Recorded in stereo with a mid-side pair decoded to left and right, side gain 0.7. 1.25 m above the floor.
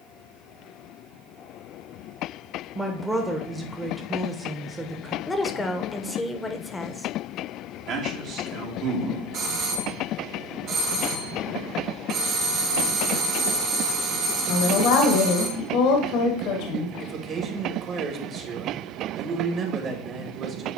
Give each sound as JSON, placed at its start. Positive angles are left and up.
{"t": 2.8, "sound": "a woman speaking", "azimuth_deg": -20, "distance_m": 1.0}
{"t": 5.3, "sound": "a woman speaking", "azimuth_deg": 15, "distance_m": 0.9}
{"t": 7.9, "sound": "a man speaking", "azimuth_deg": -60, "distance_m": 1.7}
{"t": 9.3, "sound": "a doorbell", "azimuth_deg": -50, "distance_m": 1.6}
{"t": 14.5, "sound": "a woman speaking", "azimuth_deg": 65, "distance_m": 1.2}
{"t": 17.0, "sound": "a man speaking", "azimuth_deg": -45, "distance_m": 1.7}